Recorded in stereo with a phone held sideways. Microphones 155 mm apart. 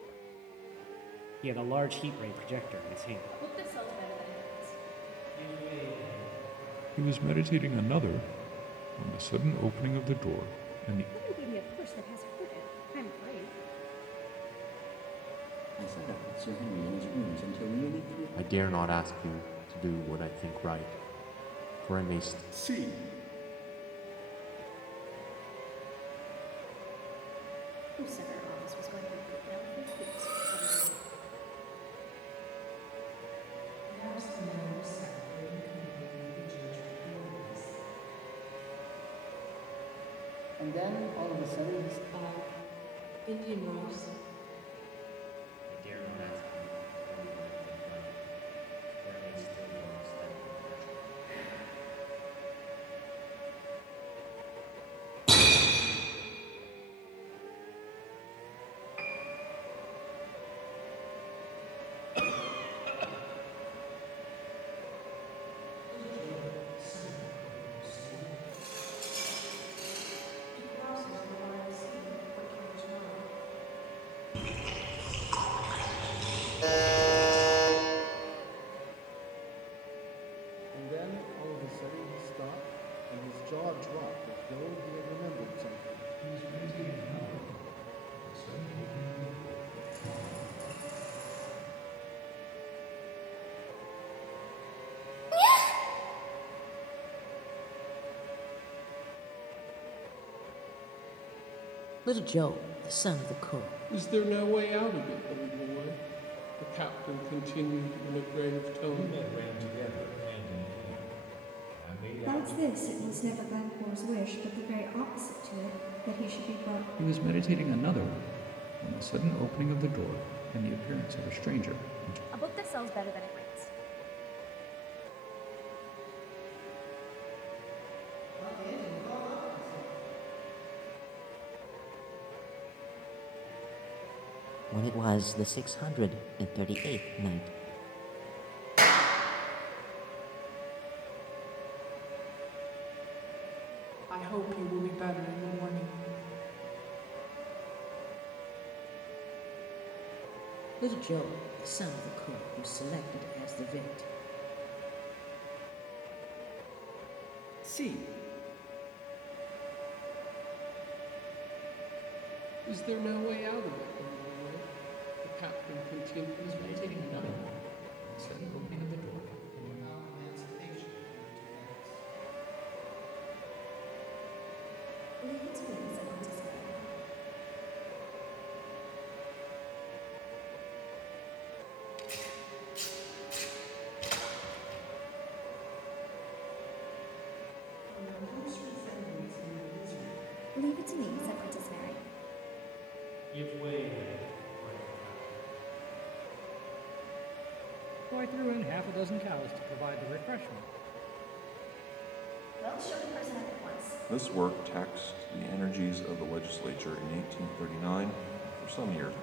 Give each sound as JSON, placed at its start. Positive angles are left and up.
{"t": 1.4, "sound": "a man speaking", "side_deg": -50, "distance_m": 0.8}
{"t": 3.3, "sound": "a woman speaking", "side_deg": 65, "distance_m": 3.0}
{"t": 5.3, "sound": "a man speaking", "side_deg": 85, "distance_m": 9.5}
{"t": 7.0, "sound": "a man speaking", "side_deg": -55, "distance_m": 0.6}
{"t": 11.1, "sound": "a woman speaking", "side_deg": 70, "distance_m": 0.7}
{"t": 15.8, "sound": "a man speaking", "side_deg": 40, "distance_m": 1.9}
{"t": 18.4, "sound": "a man speaking", "side_deg": 30, "distance_m": 0.9}
{"t": 22.5, "sound": "a man speaking", "side_deg": -80, "distance_m": 2.0}
{"t": 28.0, "sound": "a woman speaking", "side_deg": -85, "distance_m": 2.5}
{"t": 29.9, "sound": "cutlery clinking", "side_deg": -25, "distance_m": 0.8}
{"t": 33.9, "sound": "a woman speaking", "side_deg": 80, "distance_m": 10.0}
{"t": 40.6, "sound": "a man speaking", "side_deg": -45, "distance_m": 2.0}
{"t": 42.1, "sound": "a woman speaking", "side_deg": -40, "distance_m": 4.0}
{"t": 45.7, "sound": "a man speaking", "side_deg": -85, "distance_m": 4.0}
{"t": 51.2, "sound": "whispering", "side_deg": 80, "distance_m": 6.0}
{"t": 55.3, "sound": "breaking glass", "side_deg": 0, "distance_m": 10.0}
{"t": 59.0, "sound": "a piano", "side_deg": -15, "distance_m": 3.5}
{"t": 62.1, "sound": "a cough", "side_deg": -65, "distance_m": 3.0}
{"t": 65.9, "sound": "a woman speaking", "side_deg": -25, "distance_m": 7.0}
{"t": 68.4, "sound": "dishes clattering", "side_deg": 75, "distance_m": 8.0}
{"t": 70.5, "sound": "a woman speaking", "side_deg": 85, "distance_m": 7.0}
{"t": 74.3, "sound": "chewing", "side_deg": 0, "distance_m": 8.0}
{"t": 76.6, "sound": "a buzzer", "side_deg": 20, "distance_m": 5.5}
{"t": 80.7, "sound": "a man speaking", "side_deg": -65, "distance_m": 1.6}
{"t": 86.2, "sound": "a man speaking", "side_deg": 80, "distance_m": 6.5}
{"t": 89.7, "sound": "keys jangling", "side_deg": 70, "distance_m": 5.5}
{"t": 95.3, "sound": "a gasp", "side_deg": 30, "distance_m": 1.1}
{"t": 102.1, "sound": "a woman speaking", "side_deg": 25, "distance_m": 0.7}
{"t": 103.9, "sound": "a woman speaking", "side_deg": 45, "distance_m": 1.5}
{"t": 108.9, "sound": "a man speaking", "side_deg": 35, "distance_m": 4.5}
{"t": 112.2, "sound": "a woman speaking", "side_deg": -60, "distance_m": 2.5}
{"t": 117.0, "sound": "a man speaking", "side_deg": -60, "distance_m": 1.1}
{"t": 122.3, "sound": "a woman speaking", "side_deg": 15, "distance_m": 1.0}
{"t": 128.4, "sound": "a man speaking", "side_deg": 45, "distance_m": 9.5}
{"t": 134.7, "sound": "a man speaking", "side_deg": 30, "distance_m": 0.5}
{"t": 136.8, "sound": "a finger snap", "side_deg": 35, "distance_m": 8.5}
{"t": 138.8, "sound": "a clap", "side_deg": -65, "distance_m": 4.0}
{"t": 144.1, "sound": "a woman speaking", "side_deg": 0, "distance_m": 3.0}
{"t": 150.8, "sound": "a woman speaking", "side_deg": 65, "distance_m": 1.2}
{"t": 157.6, "sound": "a man speaking", "side_deg": 50, "distance_m": 1.3}
{"t": 162.7, "sound": "a woman speaking", "side_deg": -60, "distance_m": 1.4}
{"t": 166.4, "sound": "a man speaking", "side_deg": 65, "distance_m": 4.5}
{"t": 169.8, "sound": "a man speaking", "side_deg": 75, "distance_m": 6.0}
{"t": 175.2, "sound": "a woman speaking", "side_deg": -20, "distance_m": 5.5}
{"t": 182.0, "sound": "tearing paper", "side_deg": 60, "distance_m": 3.0}
{"t": 187.9, "sound": "a woman speaking", "side_deg": 70, "distance_m": 7.5}
{"t": 190.6, "sound": "a woman speaking", "side_deg": 70, "distance_m": 1.5}
{"t": 193.3, "sound": "a man speaking", "side_deg": 35, "distance_m": 7.5}
{"t": 198.1, "sound": "a man speaking", "side_deg": -65, "distance_m": 1.0}
{"t": 202.6, "sound": "a woman speaking", "side_deg": 5, "distance_m": 6.5}
{"t": 204.1, "sound": "a man speaking", "side_deg": 15, "distance_m": 1.4}